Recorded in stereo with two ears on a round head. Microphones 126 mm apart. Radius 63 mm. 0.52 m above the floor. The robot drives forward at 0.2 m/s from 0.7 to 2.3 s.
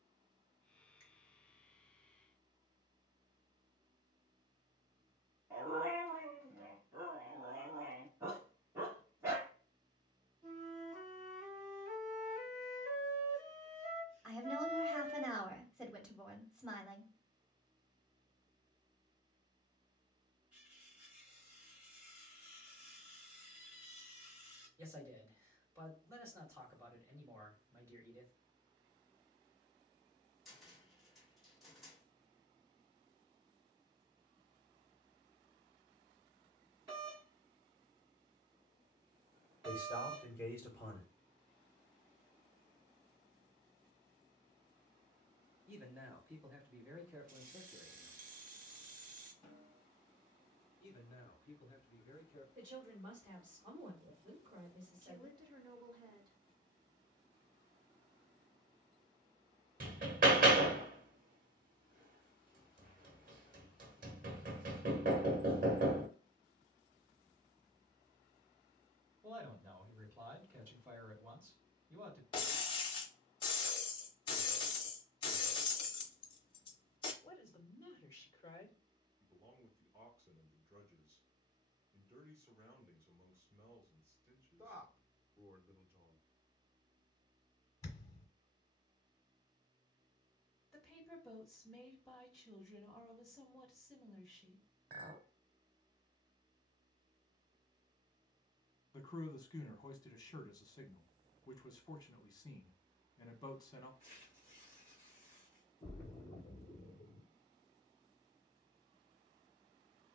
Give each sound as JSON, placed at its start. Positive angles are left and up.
{"t": 1.0, "sound": "a finger snap", "side_deg": 20, "distance_m": 1.5}
{"t": 5.5, "sound": "a dog barking", "side_deg": -20, "distance_m": 1.7}
{"t": 10.4, "sound": "a flute", "side_deg": -45, "distance_m": 1.6}
{"t": 14.2, "sound": "a woman speaking", "side_deg": -5, "distance_m": 1.4}
{"t": 20.5, "sound": "cutlery clinking", "side_deg": -10, "distance_m": 1.5}
{"t": 24.8, "sound": "a man speaking", "side_deg": -20, "distance_m": 2.0}
{"t": 30.4, "sound": "a cupboard door", "side_deg": 0, "distance_m": 1.2}
{"t": 36.9, "sound": "a doorbell", "side_deg": -35, "distance_m": 1.5}
{"t": 39.6, "sound": "a man speaking", "side_deg": 20, "distance_m": 1.5}
{"t": 45.7, "sound": "a man speaking", "side_deg": -15, "distance_m": 0.9}
{"t": 47.3, "sound": "keys jangling", "side_deg": -60, "distance_m": 0.7}
{"t": 49.4, "sound": "a snare drum", "side_deg": 10, "distance_m": 2.0}
{"t": 50.8, "sound": "a man speaking", "side_deg": 40, "distance_m": 1.0}
{"t": 52.5, "sound": "a woman speaking", "side_deg": -35, "distance_m": 1.7}
{"t": 55.0, "sound": "a woman speaking", "side_deg": -30, "distance_m": 0.9}
{"t": 59.8, "sound": "hammering", "side_deg": -60, "distance_m": 0.7}
{"t": 69.2, "sound": "a man speaking", "side_deg": -15, "distance_m": 1.4}
{"t": 72.3, "sound": "breaking glass", "side_deg": 35, "distance_m": 0.8}
{"t": 77.2, "sound": "a woman speaking", "side_deg": 20, "distance_m": 1.3}
{"t": 79.2, "sound": "a man speaking", "side_deg": -20, "distance_m": 1.6}
{"t": 84.6, "sound": "a man speaking", "side_deg": -15, "distance_m": 0.9}
{"t": 87.8, "sound": "a thud", "side_deg": 25, "distance_m": 1.3}
{"t": 90.7, "sound": "a woman speaking", "side_deg": 0, "distance_m": 1.2}
{"t": 94.9, "sound": "a clink", "side_deg": -70, "distance_m": 0.8}
{"t": 98.9, "sound": "a man speaking", "side_deg": 25, "distance_m": 0.7}
{"t": 104.0, "sound": "tearing paper", "side_deg": -25, "distance_m": 2.0}
{"t": 105.8, "sound": "a splash", "side_deg": 25, "distance_m": 1.1}